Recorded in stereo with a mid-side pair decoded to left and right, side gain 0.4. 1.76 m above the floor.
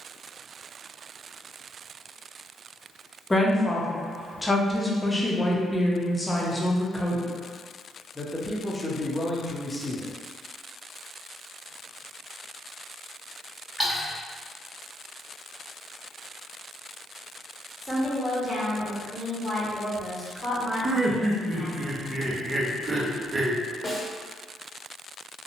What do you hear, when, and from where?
3.3 s a woman speaking: 15° left, 0.8 m
8.2 s a man speaking: 20° left, 0.7 m
13.8 s a splash: 15° right, 1.5 m
17.8 s a woman speaking: 10° right, 1.4 m
20.8 s laughter: 40° right, 0.8 m
23.8 s a snare drum: 30° left, 0.9 m